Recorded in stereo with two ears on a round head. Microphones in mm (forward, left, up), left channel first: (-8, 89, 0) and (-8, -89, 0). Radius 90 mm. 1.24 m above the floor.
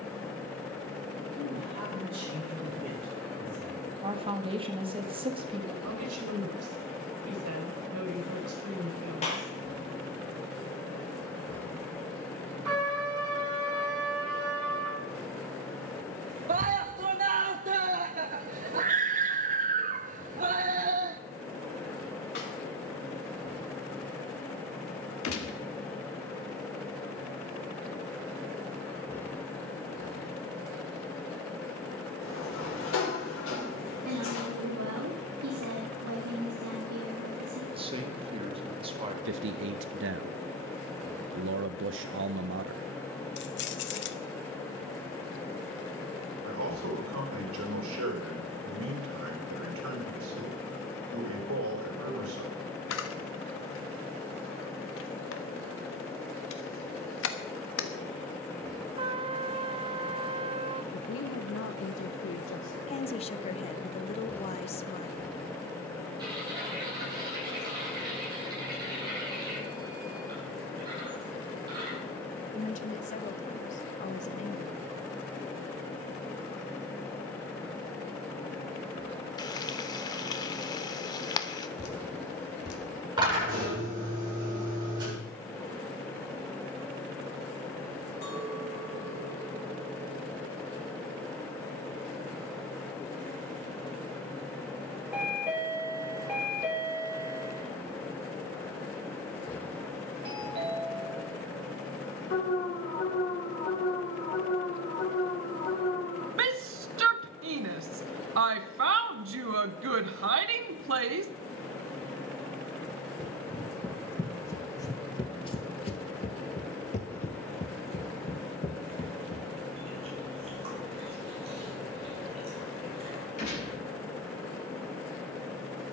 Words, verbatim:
Our foundation, I said six people. I'll get you roots. He said, noting her extreme feelings. Vai, astronauta! Vai! fifty-eight down. Laura Bush alma mater. I also accompanied General Sheridan in the meantime and returned to the city to a ball at Riverside. We have not interfered just. Pansy shook her head with a little wise smile. Mentioned it several times, always in anger. Mister Penis, I found you a good hiding place.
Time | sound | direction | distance
1.4 | a man speaking | 25° right (ahead or behind) | 9 m
4.0 | a woman speaking | 25° right (ahead or behind) | 1.6 m
5.8 | a woman speaking | 90° right | 4.5 m
9.2 | a clap | 30° left (ahead or behind) | 5 m
12.7 | a trumpet | 85° right | 5 m
16.5 | a scream | 40° right (ahead or behind) | 0.8 m
22.4 | a snare drum | 55° left (ahead or behind) | 5.5 m
25.2 | a gunshot | 75° left (ahead or behind) | 1.9 m
32.2 | a sliding door | 75° left (ahead or behind) | 3 m
34.0 | a woman speaking | 80° right | 2.5 m
37.7 | a man speaking | 30° right (ahead or behind) | 1.7 m
39.2 | a man speaking | 60° right (ahead or behind) | 0.5 m
43.4 | keys jangling | 60° left (ahead or behind) | 0.9 m
46.4 | a man speaking | 75° right (ahead or behind) | 4 m
52.9 | a camera shutter | 65° left (ahead or behind) | 1.5 m
59.0 | a trumpet | 25° right (ahead or behind) | 0.5 m
60.9 | a woman speaking | 65° left (ahead or behind) | 0.7 m
62.9 | a woman speaking | 30° left (ahead or behind) | 0.7 m
66.2 | typing on a keyboard | 20° right (ahead or behind) | 7.5 m
72.5 | a woman speaking | 35° left (ahead or behind) | 0.9 m
79.4 | frying | 20° left (ahead or behind) | 1.0 m
81.8 | dripping | 85° left | 2.0 m
83.2 | a drill | 20° right (ahead or behind) | 10 m
88.2 | a clink | 75° left (ahead or behind) | 4 m
95.1 | a chime | 10° right (ahead or behind) | 4.5 m
100.2 | a doorbell | 25° right (ahead or behind) | 5 m
102.3 | an alarm | 50° left (ahead or behind) | 3 m
106.4 | a shout | 70° right (ahead or behind) | 0.8 m
113.2 | running footsteps | 5° left (ahead or behind) | 2.5 m
119.8 | chewing | 30° right (ahead or behind) | 4 m
123.4 | a gunshot | 35° left (ahead or behind) | 8 m